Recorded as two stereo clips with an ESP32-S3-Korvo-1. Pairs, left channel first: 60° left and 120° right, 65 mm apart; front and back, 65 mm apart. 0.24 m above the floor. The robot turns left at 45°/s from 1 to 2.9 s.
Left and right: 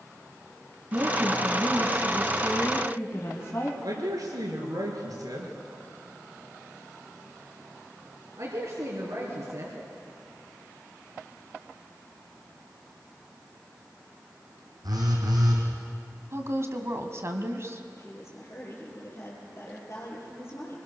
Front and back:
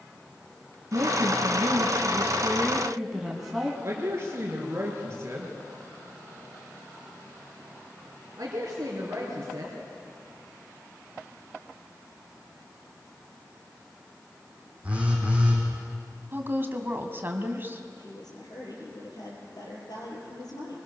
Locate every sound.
0.9 s a woman speaking: straight behind, 2 m; by 3.7 s 95° left, 2 m
3.8 s a man speaking: 130° right, 4.5 m
8.4 s a man speaking: 135° right, 3.5 m
14.8 s a phone buzzing: 110° right, 4.5 m
16.3 s a woman speaking: 135° right, 1.7 m
17.9 s a woman speaking: 15° left, 5.5 m